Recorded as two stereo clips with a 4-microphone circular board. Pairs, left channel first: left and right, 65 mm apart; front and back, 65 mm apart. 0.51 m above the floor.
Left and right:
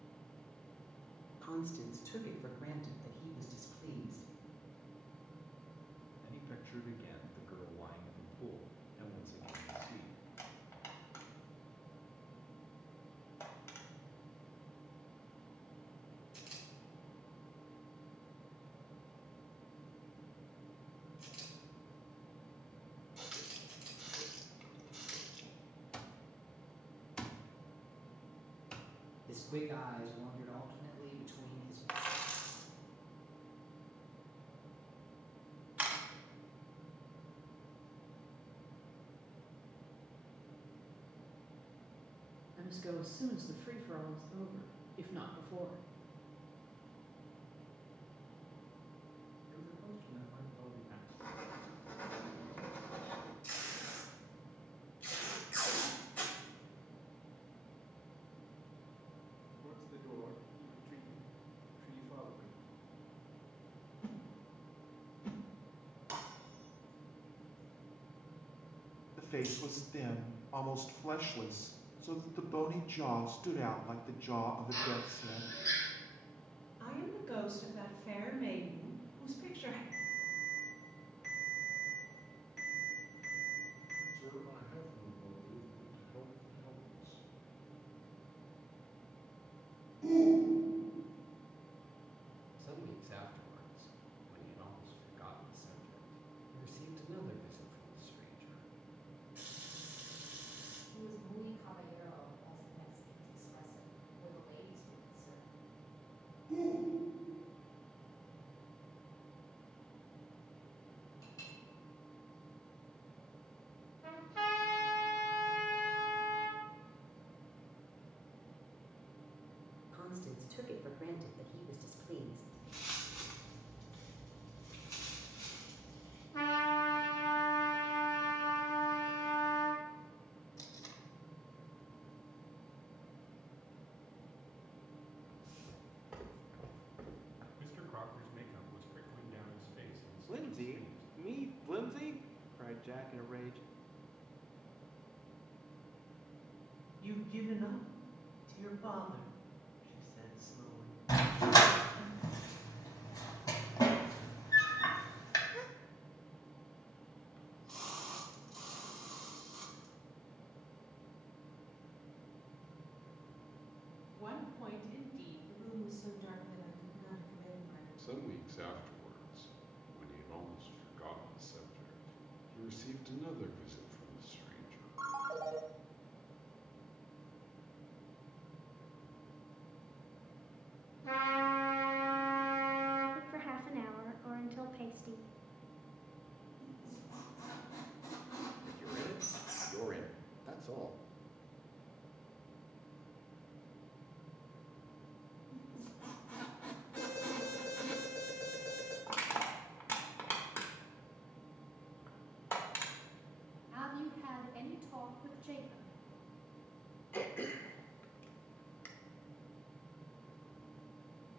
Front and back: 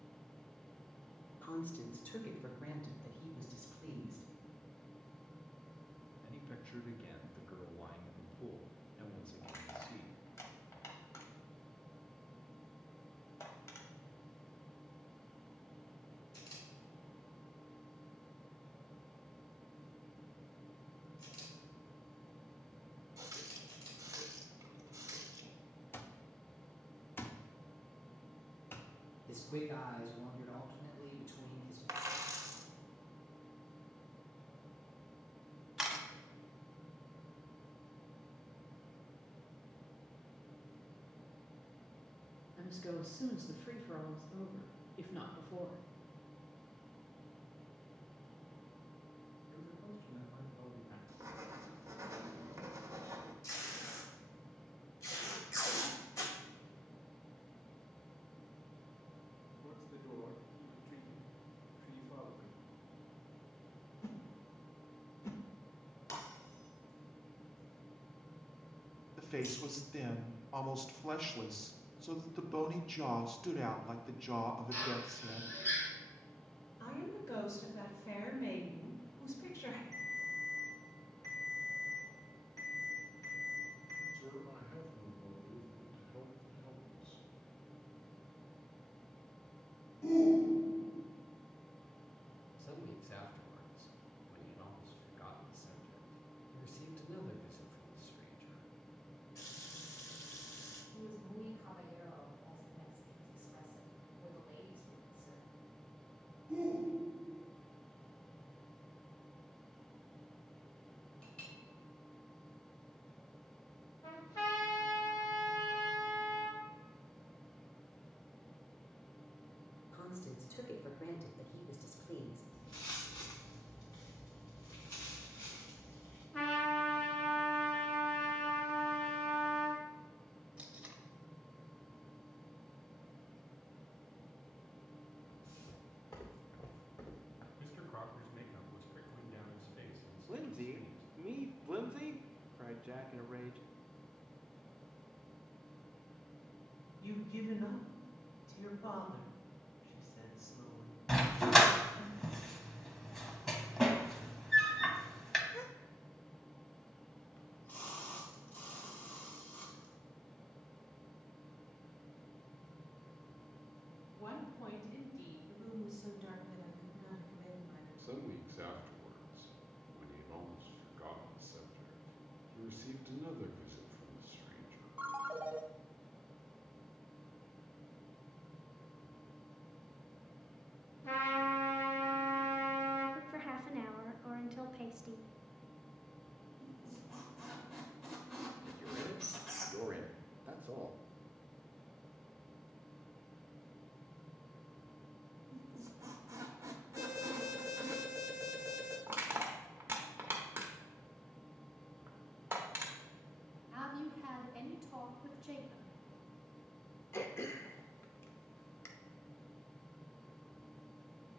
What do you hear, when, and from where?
1.4 s a woman speaking: 25° left, 0.8 m; by 4.2 s 80° left, 3.5 m
6.2 s a man speaking: 65° left, 0.7 m
9.4 s crushing: 40° left, 1.0 m
16.3 s a camera shutter: 10° right, 2.5 m
23.2 s a running tap: 175° right, 0.9 m
25.9 s an alarm clock: 20° left, 0.6 m
29.3 s a man speaking: 30° right, 2 m
31.9 s a dropped coin: 160° left, 0.8 m
35.8 s a camera shutter: 100° right, 1.2 m
42.6 s a woman speaking: 45° right, 0.8 m
49.5 s a man speaking: 15° right, 2.5 m
51.1 s writing: 150° left, 0.9 m
53.4 s tape being pulled: 30° left, 1.8 m
59.6 s a man speaking: 15° left, 3 m
64.0 s a whoosh: 25° left, 0.8 m
66.1 s breaking glass: 35° right, 2.5 m
69.2 s a man speaking: 85° left, 0.8 m
74.7 s a drill: 55° left, 1.8 m
76.8 s a woman speaking: 25° left, 2 m
79.9 s a ringtone: 5° left, 3 m
84.1 s a man speaking: 75° left, 1.9 m
90.0 s a shout: straight ahead, 1.9 m
92.6 s a man speaking: 35° right, 1.4 m
99.3 s a running tap: 30° right, 1.1 m
100.9 s a woman speaking: 60° left, 3 m
106.5 s a shout: 145° right, 1.2 m
111.2 s a clink: 70° left, 1.4 m
114.0 s a trumpet: 10° left, 2.5 m
119.9 s a woman speaking: 35° right, 1.2 m
122.5 s footsteps: 5° right, 2.5 m; by 126.2 s 55° left, 3 m
126.3 s a trumpet: 75° left, 1.9 m
130.6 s tape being pulled: 110° left, 0.9 m
135.3 s footsteps: 5° right, 3 m; by 137.5 s 40° right, 1.6 m
137.6 s a man speaking: 35° right, 1.5 m
140.3 s a man speaking: 150° right, 0.6 m
147.0 s a woman speaking: 25° left, 2 m
151.1 s a dog barking: 85° left, 0.9 m
155.5 s a gasp: 25° left, 0.6 m
157.4 s a splash: 15° left, 1.1 m
164.2 s a woman speaking: 20° left, 3 m
165.5 s a woman speaking: 95° left, 2 m
168.0 s a man speaking: 160° left, 1.0 m
175.0 s a ringtone: 120° right, 0.6 m
181.0 s a trumpet: 50° left, 1.6 m
183.2 s a woman speaking: 115° right, 0.7 m
186.6 s a squeak: 85° left, 1.3 m
188.7 s a man speaking: 175° left, 0.7 m
195.5 s a squeak: 155° left, 0.8 m
197.0 s an alarm: 40° left, 3.5 m
199.1 s crushing: 135° left, 1.0 m
203.7 s a woman speaking: 105° right, 1.2 m
207.1 s throat clearing: 35° left, 0.7 m